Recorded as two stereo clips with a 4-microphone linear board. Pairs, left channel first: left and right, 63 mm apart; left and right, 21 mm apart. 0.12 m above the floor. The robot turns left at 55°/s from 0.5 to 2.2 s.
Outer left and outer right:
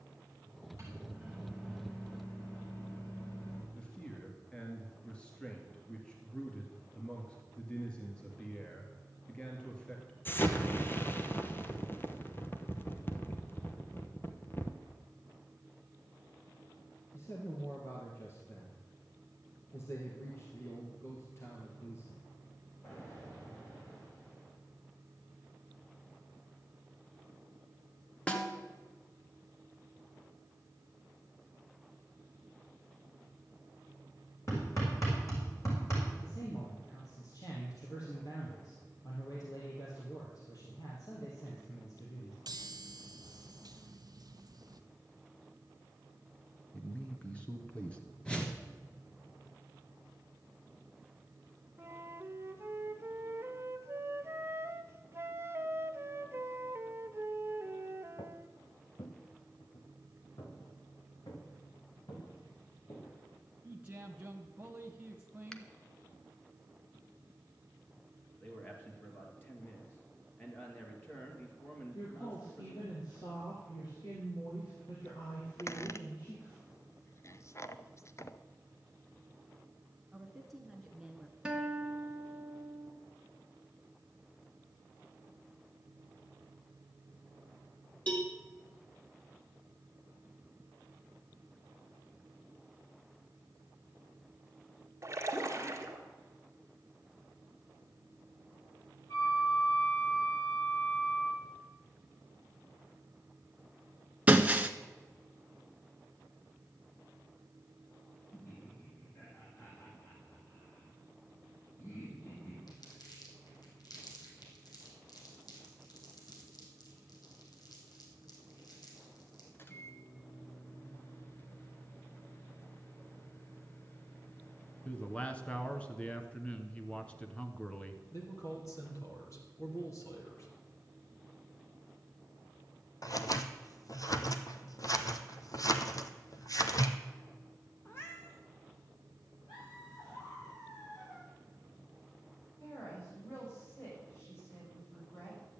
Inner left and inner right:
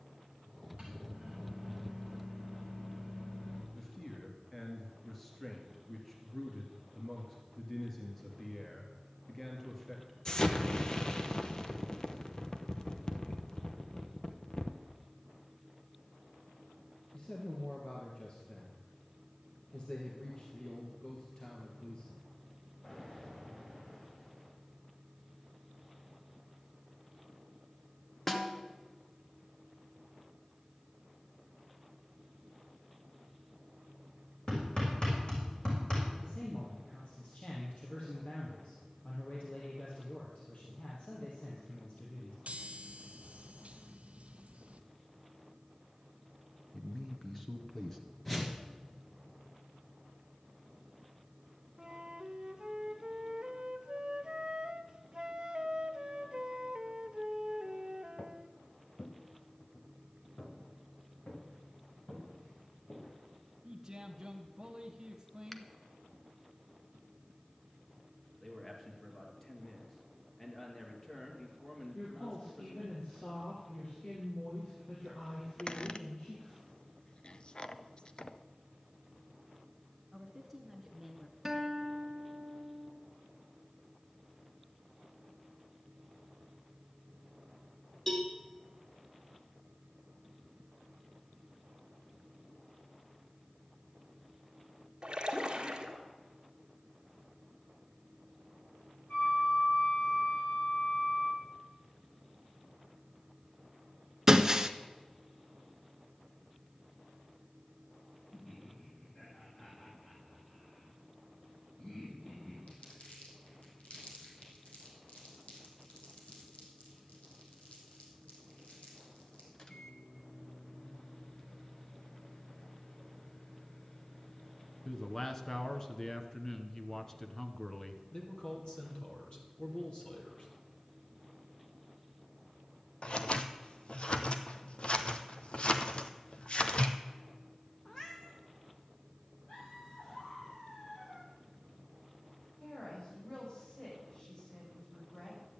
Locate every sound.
0.8 s a microwave: 135° right, 6.5 m; by 3.6 s 145° left, 6.5 m
3.7 s a man speaking: 15° left (ahead or behind), 2.5 m
10.2 s an explosion: 35° left (ahead or behind), 1.1 m
17.1 s a man speaking: 40° left (ahead or behind), 2 m
22.8 s an explosion: 50° left (ahead or behind), 7 m
28.3 s a snare drum: 20° left (ahead or behind), 1.6 m
34.5 s hammering: 50° left (ahead or behind), 7 m
36.1 s a man speaking: 60° left (ahead or behind), 3 m
42.5 s a chime: 75° right (ahead or behind), 1.0 m
46.7 s a man speaking: 20° left (ahead or behind), 1.7 m
48.2 s a whoosh: 15° left (ahead or behind), 1.9 m
51.8 s a flute: 40° right (ahead or behind), 0.7 m
58.2 s footsteps: 80° left, 1.1 m; by 63.1 s 85° left, 4.5 m
63.6 s a man speaking: 15° right (ahead or behind), 1.3 m
65.5 s a finger snap: 15° left (ahead or behind), 0.9 m
68.4 s a man speaking: 30° left (ahead or behind), 2.5 m
71.9 s a woman speaking: 65° left (ahead or behind), 3.5 m
75.6 s a squeak: 45° left (ahead or behind), 0.5 m
80.1 s a woman speaking: centre (ahead or behind), 1.5 m
81.5 s a guitar: 10° right (ahead or behind), 1.5 m
88.1 s a cowbell: 20° left (ahead or behind), 2.5 m
95.0 s a splash: 40° right (ahead or behind), 1.7 m
99.1 s a flute: 55° left (ahead or behind), 8.5 m
104.3 s breaking glass: 20° right (ahead or behind), 0.8 m
108.3 s laughter: 45° left (ahead or behind), 5.5 m
112.7 s crumpling: 75° left (ahead or behind), 3 m
119.5 s a microwave: 35° left (ahead or behind), 1.3 m
124.8 s a man speaking: 20° left (ahead or behind), 1.1 m
128.1 s a man speaking: 50° left (ahead or behind), 3.5 m
133.0 s scissors: 60° left (ahead or behind), 0.9 m
137.8 s a cat meowing: 35° left (ahead or behind), 2.0 m
139.5 s laughter: 80° left, 8.5 m
142.6 s a woman speaking: 45° left (ahead or behind), 7.5 m